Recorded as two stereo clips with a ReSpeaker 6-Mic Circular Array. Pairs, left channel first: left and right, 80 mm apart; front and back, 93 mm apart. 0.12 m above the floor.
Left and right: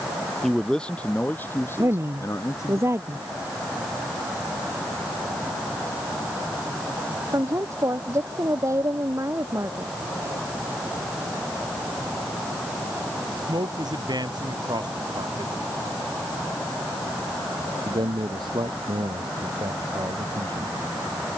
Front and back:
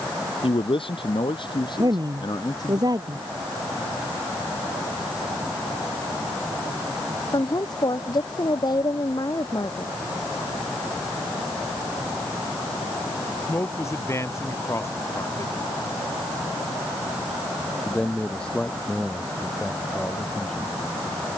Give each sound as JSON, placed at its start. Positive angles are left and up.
{"t": 0.4, "sound": "a man speaking", "azimuth_deg": 5}
{"t": 1.8, "sound": "a woman speaking", "azimuth_deg": -140}
{"t": 7.3, "sound": "a woman speaking", "azimuth_deg": -40}
{"t": 13.5, "sound": "a man speaking", "azimuth_deg": -60}
{"t": 17.8, "sound": "a man speaking", "azimuth_deg": -80}